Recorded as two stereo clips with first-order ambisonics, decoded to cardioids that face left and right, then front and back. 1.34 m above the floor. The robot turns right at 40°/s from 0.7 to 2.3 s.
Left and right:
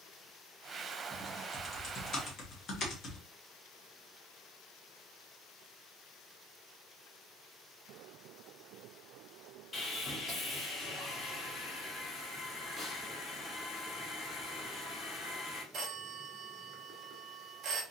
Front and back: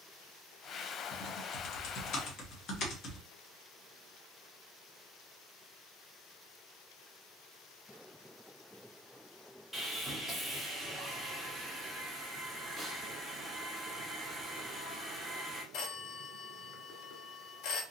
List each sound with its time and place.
1.1 s typing on a keyboard: 5° right, 0.8 m; by 3.2 s 40° left, 0.8 m
9.7 s sawing: 95° left, 0.8 m
15.7 s a phone ringing: 35° right, 0.6 m